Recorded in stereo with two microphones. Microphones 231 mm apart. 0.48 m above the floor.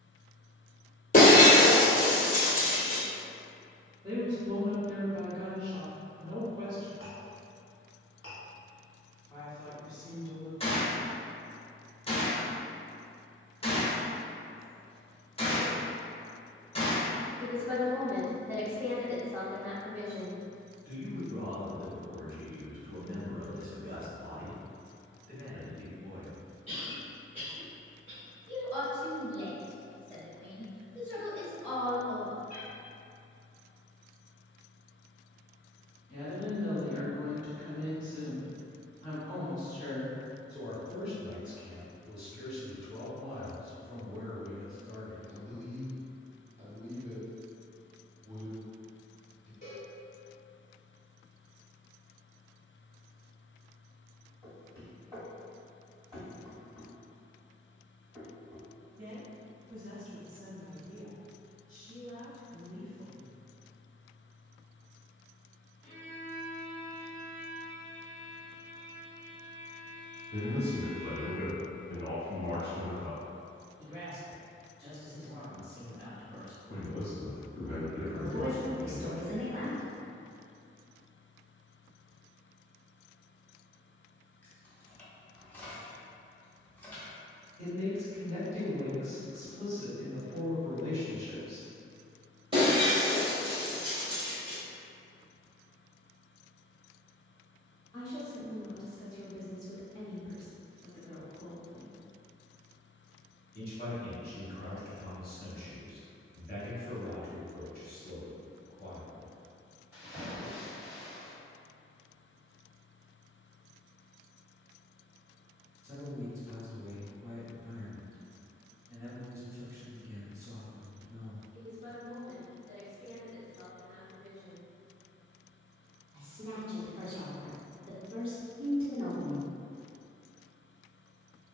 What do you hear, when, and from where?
1.1 s breaking glass: 35° left (ahead or behind), 1.2 m
4.0 s a woman speaking: 20° right (ahead or behind), 0.7 m
7.0 s a clink: 70° left (ahead or behind), 1.0 m
9.3 s a woman speaking: 15° left (ahead or behind), 0.9 m
10.6 s a gunshot: 25° left (ahead or behind), 0.7 m
17.4 s a woman speaking: 10° right (ahead or behind), 0.8 m
20.9 s a man speaking: 35° right (ahead or behind), 1.1 m
26.7 s a cough: 30° right (ahead or behind), 1.2 m
28.5 s a woman speaking: 10° left (ahead or behind), 1.6 m
32.5 s a cat meowing: 40° left (ahead or behind), 1.0 m
36.1 s a woman speaking: 35° left (ahead or behind), 1.5 m
40.5 s a man speaking: 5° right (ahead or behind), 1.6 m
45.3 s a man speaking: 30° right (ahead or behind), 0.8 m
49.6 s a cowbell: 30° left (ahead or behind), 1.2 m
54.4 s knocking: 20° right (ahead or behind), 1.6 m
58.9 s a woman speaking: 55° right (ahead or behind), 1.6 m
65.8 s a violin: 10° left (ahead or behind), 1.6 m
70.3 s a man speaking: 50° left (ahead or behind), 1.0 m
73.8 s a man speaking: 25° right (ahead or behind), 1.1 m
76.7 s a man speaking: 25° left (ahead or behind), 1.0 m
78.1 s a woman speaking: 30° right (ahead or behind), 1.0 m
84.4 s keys jangling: 10° left (ahead or behind), 0.6 m
87.6 s a man speaking: 25° right (ahead or behind), 1.8 m
92.5 s breaking glass: 20° right (ahead or behind), 1.1 m
97.9 s a woman speaking: 15° left (ahead or behind), 1.0 m
103.5 s a man speaking: 40° left (ahead or behind), 1.0 m
109.9 s a splash: 5° right (ahead or behind), 1.9 m
115.8 s a man speaking: 10° right (ahead or behind), 0.7 m
121.5 s a woman speaking: 30° right (ahead or behind), 1.0 m
126.1 s a woman speaking: 25° right (ahead or behind), 0.7 m